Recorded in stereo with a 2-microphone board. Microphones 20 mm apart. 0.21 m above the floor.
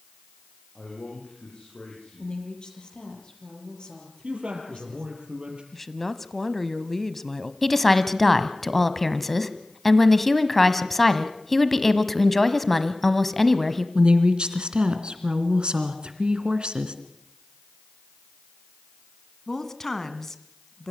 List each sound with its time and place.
0.8 s a man speaking: 75° left (ahead or behind), 10 m
2.2 s a woman speaking: 50° left (ahead or behind), 6.5 m
4.2 s a man speaking: 70° right (ahead or behind), 5.5 m
5.7 s a woman speaking: 10° left (ahead or behind), 1.0 m
7.6 s a woman speaking: 10° left (ahead or behind), 1.3 m
13.9 s a woman speaking: 55° right (ahead or behind), 2 m
19.5 s a woman speaking: 15° left (ahead or behind), 1.8 m